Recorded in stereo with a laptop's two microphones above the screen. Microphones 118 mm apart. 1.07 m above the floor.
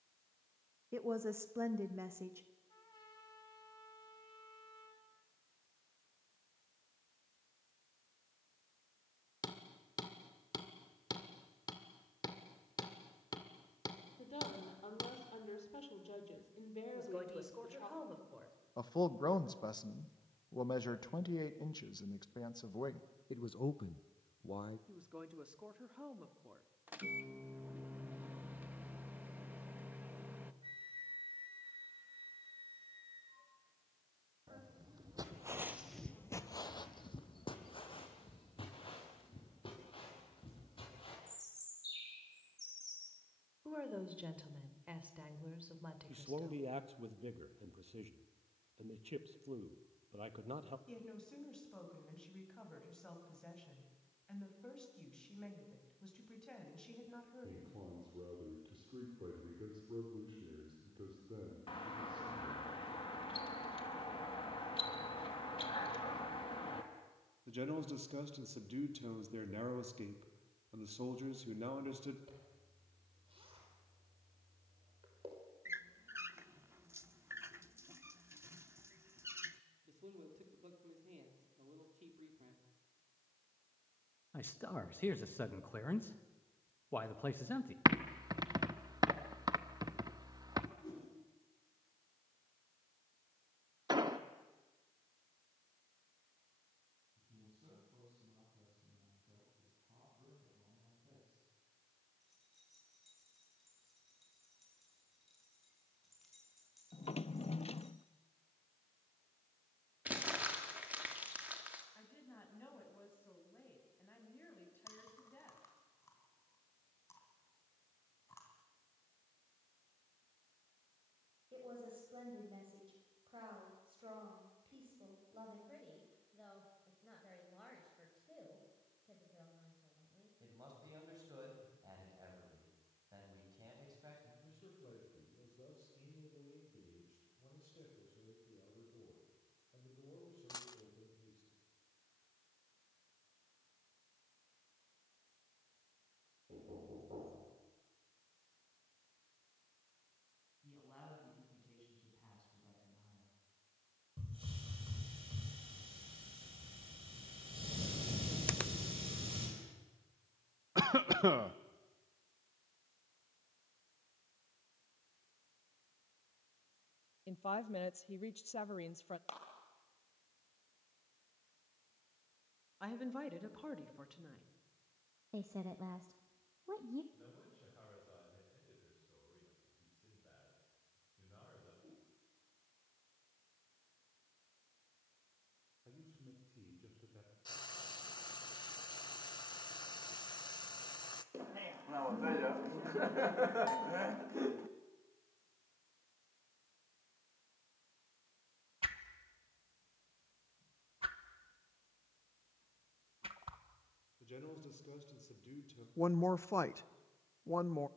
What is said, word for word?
It was a splendid message. It doesn't, unless under special judges, He was invariably going to being escort her home, of course. A full-grown specimen will measure twenty-eight inches in expanse of wing. It was open, wide. He was going to escort her home, of course. Who are those gentlemen? Asked Danglars of Monte Cristo. He swung the axe with vigor and precision, and the chips flew, but I could not help. He had no sooner spoken than she recovered her self-possession, and the first use she made of it was to pretend she had not heard him. Inclines rather to street fighting against revolutionaries, because then you could see them. The generals discussed in subdued tones their narrow escape, and the soldiers who now understood. Miss Linwood took the book from his hands, a little cheap reprint. My stars, here's a sudden clearance. Why, the place is empty. If you were so close to my person, I felt this hot breath upon my face. I did not know it was so late, and I'm nearly tired to death. It was a splendid message. Proud, strong, peaceful, loving. Pretty, though it's not very large for two, said the girl nonchalantly. It must be understood, added Everly, that we can't expect. Mister Flightby was thus amiably engaged when a step was heard at the outer door, and the door was heard to open hastily. He allowed the imputation to pass without denial. In five minutes, he reached Savarine's front. I have invited a party for tonight, they said at last. What year? Now when Scheherazade had ended her story of the two Sinbads, Dunar the... I used to make tea just at that... Nou, wat weet je? The generals discussed in subdued tones. One more fight. One more.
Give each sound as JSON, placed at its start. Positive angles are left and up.
{"t": 0.9, "sound": "a woman speaking", "side_deg": -20, "distance_m": 1.2}
{"t": 2.7, "sound": "a trumpet", "side_deg": 35, "distance_m": 6.0}
{"t": 9.4, "sound": "hammering", "side_deg": 35, "distance_m": 1.9}
{"t": 14.2, "sound": "a woman speaking", "side_deg": 65, "distance_m": 3.0}
{"t": 16.9, "sound": "a woman speaking", "side_deg": -5, "distance_m": 3.0}
{"t": 18.8, "sound": "a man speaking", "side_deg": 35, "distance_m": 1.0}
{"t": 23.3, "sound": "a man speaking", "side_deg": 50, "distance_m": 0.7}
{"t": 24.9, "sound": "a woman speaking", "side_deg": -10, "distance_m": 2.0}
{"t": 26.9, "sound": "a microwave", "side_deg": -15, "distance_m": 0.9}
{"t": 30.6, "sound": "a flute", "side_deg": -50, "distance_m": 4.5}
{"t": 34.5, "sound": "footsteps", "side_deg": -40, "distance_m": 2.5}
{"t": 41.3, "sound": "a bird", "side_deg": 30, "distance_m": 7.5}
{"t": 43.6, "sound": "a woman speaking", "side_deg": -10, "distance_m": 3.0}
{"t": 46.1, "sound": "a man speaking", "side_deg": -60, "distance_m": 1.5}
{"t": 50.9, "sound": "a woman speaking", "side_deg": 5, "distance_m": 8.0}
{"t": 57.4, "sound": "a man speaking", "side_deg": -45, "distance_m": 3.5}
{"t": 61.7, "sound": "a doorbell", "side_deg": 50, "distance_m": 3.0}
{"t": 67.5, "sound": "a man speaking", "side_deg": -65, "distance_m": 1.9}
{"t": 72.3, "sound": "a zipper", "side_deg": -55, "distance_m": 5.0}
{"t": 75.7, "sound": "a squeak", "side_deg": -20, "distance_m": 0.6}
{"t": 79.8, "sound": "a man speaking", "side_deg": -80, "distance_m": 3.0}
{"t": 84.3, "sound": "a man speaking", "side_deg": 15, "distance_m": 1.0}
{"t": 87.8, "sound": "typing on a keyboard", "side_deg": -35, "distance_m": 1.0}
{"t": 90.8, "sound": "a whoosh", "side_deg": 40, "distance_m": 9.5}
{"t": 93.9, "sound": "an explosion", "side_deg": -35, "distance_m": 1.4}
{"t": 97.2, "sound": "a man speaking", "side_deg": -55, "distance_m": 9.5}
{"t": 102.2, "sound": "keys jangling", "side_deg": 0, "distance_m": 7.0}
{"t": 106.9, "sound": "a drawer", "side_deg": 60, "distance_m": 0.6}
{"t": 110.0, "sound": "crumpling", "side_deg": -15, "distance_m": 2.5}
{"t": 112.0, "sound": "a woman speaking", "side_deg": 20, "distance_m": 9.0}
{"t": 114.9, "sound": "chewing", "side_deg": 25, "distance_m": 3.0}
{"t": 121.5, "sound": "a woman speaking", "side_deg": -45, "distance_m": 7.5}
{"t": 125.7, "sound": "a woman speaking", "side_deg": 5, "distance_m": 5.5}
{"t": 130.4, "sound": "a man speaking", "side_deg": -35, "distance_m": 8.0}
{"t": 134.4, "sound": "a man speaking", "side_deg": 50, "distance_m": 6.5}
{"t": 140.5, "sound": "a dropped coin", "side_deg": 35, "distance_m": 0.6}
{"t": 146.5, "sound": "knocking", "side_deg": -80, "distance_m": 3.5}
{"t": 150.6, "sound": "a man speaking", "side_deg": 10, "distance_m": 8.0}
{"t": 154.2, "sound": "a hiss", "side_deg": -50, "distance_m": 5.0}
{"t": 158.5, "sound": "a finger snap", "side_deg": 10, "distance_m": 0.5}
{"t": 160.8, "sound": "a cough", "side_deg": -30, "distance_m": 0.8}
{"t": 167.3, "sound": "a woman speaking", "side_deg": 65, "distance_m": 0.5}
{"t": 169.3, "sound": "a clap", "side_deg": 75, "distance_m": 4.0}
{"t": 172.8, "sound": "a woman speaking", "side_deg": -5, "distance_m": 1.8}
{"t": 175.3, "sound": "a woman speaking", "side_deg": -25, "distance_m": 1.2}
{"t": 177.1, "sound": "a man speaking", "side_deg": 10, "distance_m": 6.5}
{"t": 181.8, "sound": "a whoosh", "side_deg": -85, "distance_m": 9.5}
{"t": 185.8, "sound": "a man speaking", "side_deg": -25, "distance_m": 3.0}
{"t": 187.4, "sound": "frying", "side_deg": 40, "distance_m": 0.8}
{"t": 191.3, "sound": "laughter", "side_deg": -25, "distance_m": 1.0}
{"t": 193.7, "sound": "a bell", "side_deg": 40, "distance_m": 0.8}
{"t": 198.8, "sound": "a whoosh", "side_deg": -50, "distance_m": 1.2}
{"t": 204.2, "sound": "a man speaking", "side_deg": 80, "distance_m": 3.0}
{"t": 206.0, "sound": "a woman speaking", "side_deg": 25, "distance_m": 0.7}